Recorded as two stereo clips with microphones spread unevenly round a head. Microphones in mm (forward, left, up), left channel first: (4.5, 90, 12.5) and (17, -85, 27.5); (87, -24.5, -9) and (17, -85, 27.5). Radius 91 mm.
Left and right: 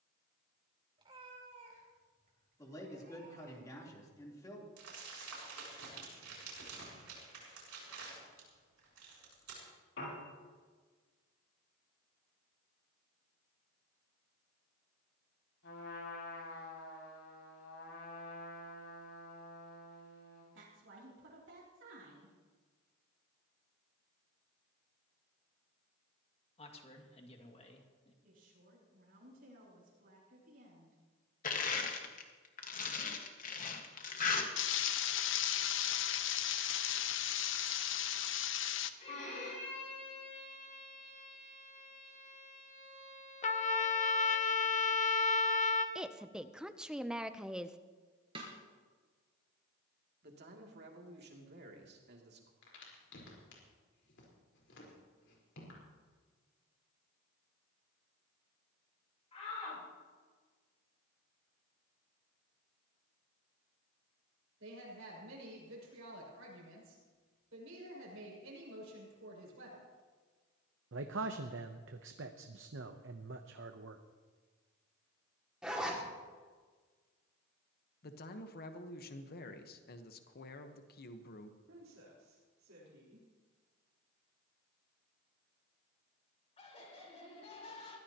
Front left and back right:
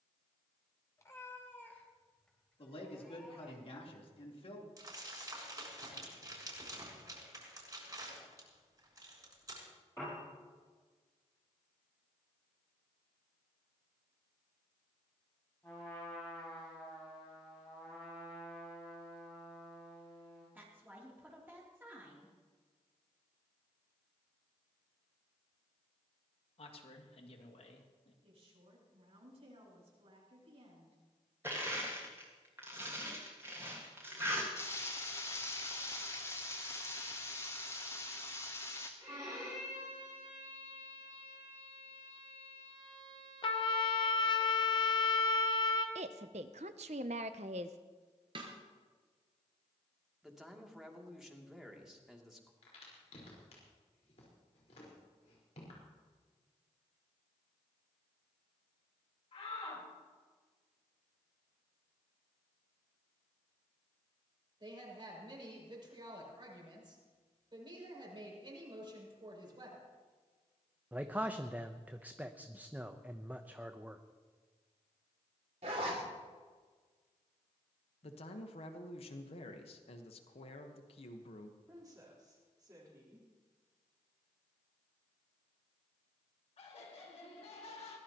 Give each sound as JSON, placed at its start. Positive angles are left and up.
{"t": 1.0, "sound": "a cat meowing", "azimuth_deg": -25, "distance_m": 2.5}
{"t": 2.6, "sound": "a man speaking", "azimuth_deg": 20, "distance_m": 3.5}
{"t": 4.8, "sound": "crumpling", "azimuth_deg": -95, "distance_m": 7.0}
{"t": 10.0, "sound": "a piano", "azimuth_deg": 125, "distance_m": 7.0}
{"t": 15.6, "sound": "a trumpet", "azimuth_deg": 120, "distance_m": 6.5}
{"t": 20.6, "sound": "a woman speaking", "azimuth_deg": -65, "distance_m": 3.0}
{"t": 26.6, "sound": "a man speaking", "azimuth_deg": 40, "distance_m": 2.5}
{"t": 28.2, "sound": "a woman speaking", "azimuth_deg": -130, "distance_m": 8.5}
{"t": 31.4, "sound": "crushing", "azimuth_deg": 140, "distance_m": 1.6}
{"t": 34.6, "sound": "frying", "azimuth_deg": 120, "distance_m": 0.7}
{"t": 39.0, "sound": "a violin", "azimuth_deg": 150, "distance_m": 7.5}
{"t": 43.4, "sound": "a trumpet", "azimuth_deg": 50, "distance_m": 1.3}
{"t": 46.0, "sound": "a woman speaking", "azimuth_deg": -170, "distance_m": 0.5}
{"t": 48.4, "sound": "a snare drum", "azimuth_deg": -145, "distance_m": 3.0}
{"t": 50.2, "sound": "a man speaking", "azimuth_deg": -55, "distance_m": 2.5}
{"t": 52.6, "sound": "a crack", "azimuth_deg": 75, "distance_m": 4.5}
{"t": 59.3, "sound": "a shout", "azimuth_deg": 35, "distance_m": 8.0}
{"t": 64.6, "sound": "a woman speaking", "azimuth_deg": -100, "distance_m": 6.5}
{"t": 70.9, "sound": "a man speaking", "azimuth_deg": -70, "distance_m": 0.8}
{"t": 75.6, "sound": "a zipper", "azimuth_deg": -170, "distance_m": 2.0}
{"t": 78.0, "sound": "a man speaking", "azimuth_deg": 60, "distance_m": 1.2}
{"t": 81.7, "sound": "a woman speaking", "azimuth_deg": -85, "distance_m": 4.0}
{"t": 86.6, "sound": "laughter", "azimuth_deg": 35, "distance_m": 4.5}